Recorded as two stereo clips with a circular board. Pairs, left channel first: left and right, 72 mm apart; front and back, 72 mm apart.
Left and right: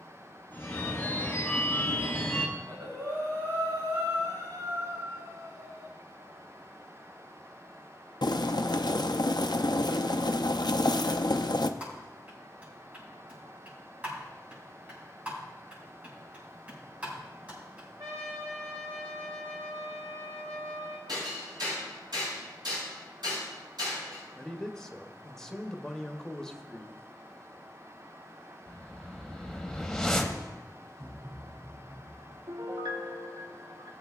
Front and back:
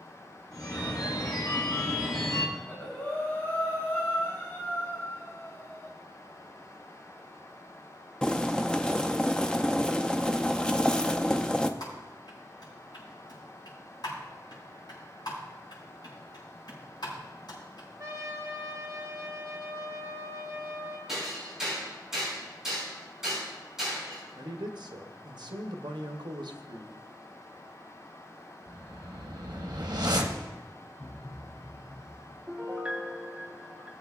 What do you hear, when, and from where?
0.5 s a phone ringing: 30° left, 1.5 m
2.6 s breathing: 65° right, 3 m
8.2 s boiling: 80° left, 0.5 m
11.8 s typing on a keyboard: 20° right, 5.5 m
18.0 s a trumpet: 130° right, 2 m
21.1 s hammering: 95° right, 6 m
24.4 s a man speaking: 170° left, 0.9 m
28.7 s a whoosh: 175° left, 1.1 m
31.0 s a thud: 40° right, 5.5 m
32.5 s a piano: 105° right, 1.0 m